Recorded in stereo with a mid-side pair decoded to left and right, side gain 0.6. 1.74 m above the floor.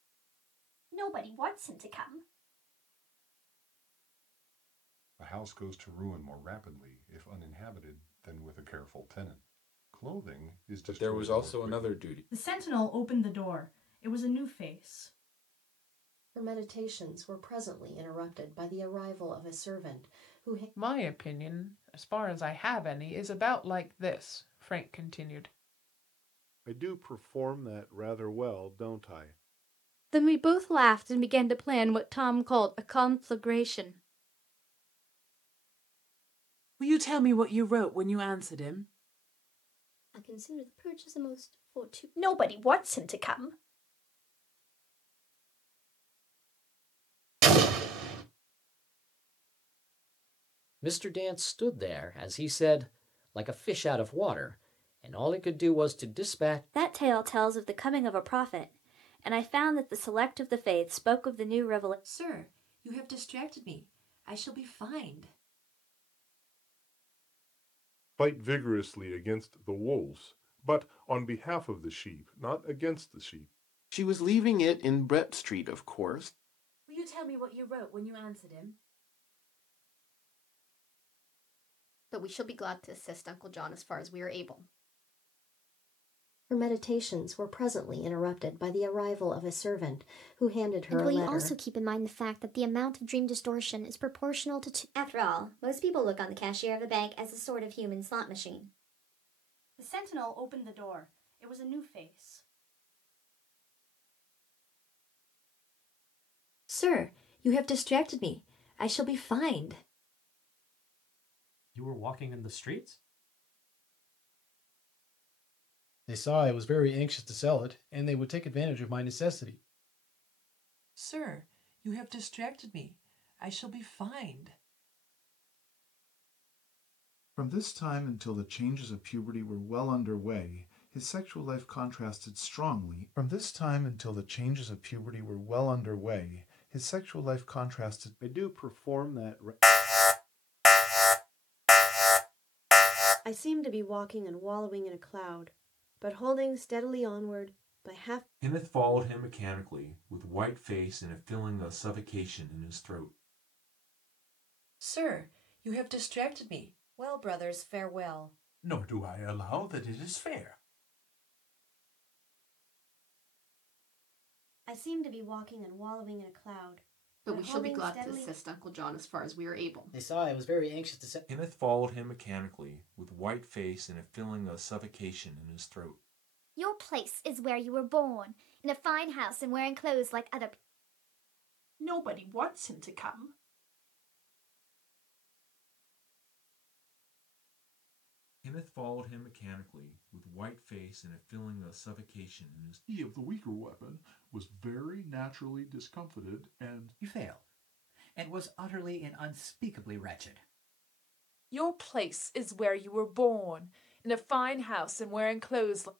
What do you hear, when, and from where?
0.9 s a woman speaking: 65° right, 1.4 m
5.2 s a man speaking: 55° right, 1.0 m
10.9 s a man speaking: 55° left, 0.9 m
12.3 s a woman speaking: 65° left, 1.6 m
16.4 s a woman speaking: 70° right, 1.1 m
20.8 s a woman speaking: 30° left, 0.8 m
26.7 s a man speaking: 30° right, 0.5 m
30.1 s a woman speaking: 15° right, 0.5 m
36.8 s a woman speaking: 20° right, 0.5 m
40.1 s a woman speaking: 55° left, 0.8 m
42.2 s a woman speaking: 25° left, 0.7 m
47.4 s an explosion: 70° right, 1.2 m
50.8 s a man speaking: 5° left, 0.6 m
56.8 s a woman speaking: 50° right, 0.6 m
62.0 s a woman speaking: 60° right, 1.4 m
68.2 s a man speaking: 5° left, 0.5 m
73.9 s a man speaking: 55° left, 0.5 m
76.9 s a woman speaking: 70° right, 1.1 m
82.1 s a woman speaking: 25° left, 0.7 m
86.5 s a woman speaking: 30° left, 0.6 m
90.9 s a woman speaking: 30° right, 0.5 m
95.0 s a woman speaking: 70° right, 0.9 m
99.8 s a woman speaking: 65° right, 1.3 m
106.7 s a woman speaking: 25° left, 0.6 m
111.8 s a man speaking: 70° left, 1.4 m
116.1 s a man speaking: 35° left, 0.7 m
121.0 s a woman speaking: 50° right, 1.0 m
127.4 s a man speaking: 55° left, 1.2 m
133.2 s a man speaking: 40° left, 0.8 m
138.2 s a man speaking: 50° left, 0.5 m
139.6 s an alarm: 25° left, 0.7 m
143.2 s a woman speaking: 10° right, 0.6 m
148.4 s a man speaking: 65° right, 1.3 m
154.8 s a woman speaking: 70° right, 1.2 m
157.0 s a woman speaking: 60° right, 1.0 m
158.6 s a man speaking: 70° left, 1.3 m
164.7 s a woman speaking: 60° right, 1.3 m
167.3 s a woman speaking: 60° right, 1.4 m
169.9 s a man speaking: 70° left, 1.2 m
171.3 s a man speaking: 60° right, 1.0 m
176.6 s a woman speaking: 70° right, 0.5 m
181.8 s a woman speaking: 60° right, 1.3 m
188.4 s a man speaking: 65° left, 1.6 m
192.9 s a man speaking: 60° right, 1.2 m
197.0 s a man speaking: 60° right, 1.1 m
201.5 s a woman speaking: 15° left, 0.6 m